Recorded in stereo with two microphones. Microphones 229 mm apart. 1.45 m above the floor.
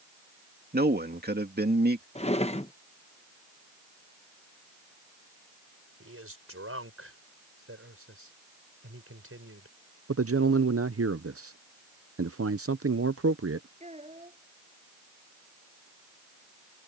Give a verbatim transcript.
No one could have been meek. He is drunk, said Ursus, and he continued. But the gentleman would not hear of this, and to find something more appropriate,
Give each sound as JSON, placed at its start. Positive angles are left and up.
{"t": 0.7, "sound": "a man speaking", "side_deg": -45}
{"t": 2.1, "sound": "a drawer", "side_deg": 30}
{"t": 6.0, "sound": "a man speaking", "side_deg": -70}
{"t": 10.1, "sound": "a man speaking", "side_deg": -75}
{"t": 13.8, "sound": "a child speaking", "side_deg": -30}